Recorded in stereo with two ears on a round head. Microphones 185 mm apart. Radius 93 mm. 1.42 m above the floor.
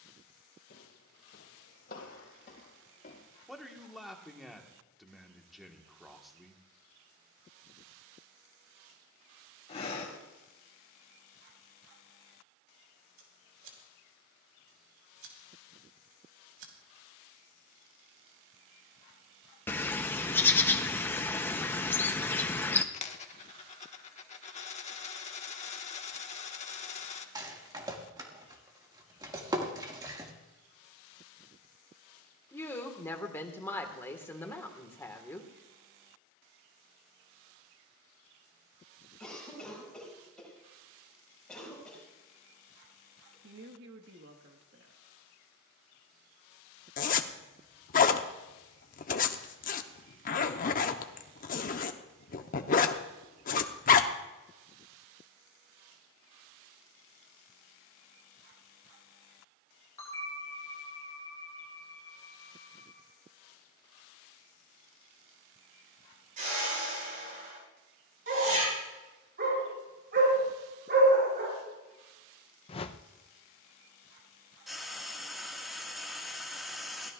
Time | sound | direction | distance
0.7 | footsteps | 45° left (ahead or behind) | 2.0 m
3.5 | a man speaking | centre (ahead or behind) | 1.4 m
9.7 | breathing | 30° left (ahead or behind) | 2.5 m
13.2 | scissors | 70° right (ahead or behind) | 3 m
19.7 | a bird | 10° left (ahead or behind) | 0.7 m
22.9 | a dropped coin | 35° left (ahead or behind) | 1.2 m
27.4 | a rattle | 20° right (ahead or behind) | 1.8 m
32.5 | a woman speaking | 10° left (ahead or behind) | 1.6 m
39.2 | a cough | 5° left (ahead or behind) | 6.5 m
43.4 | a woman speaking | 60° right (ahead or behind) | 1.5 m
47.0 | a zipper | 40° left (ahead or behind) | 0.8 m
60.0 | a bell | 15° left (ahead or behind) | 7.5 m
66.4 | a whoosh | 40° right (ahead or behind) | 5.5 m
68.3 | a dog barking | 50° right (ahead or behind) | 7.5 m
72.7 | a whoosh | 25° left (ahead or behind) | 0.6 m
74.7 | frying | centre (ahead or behind) | 1.8 m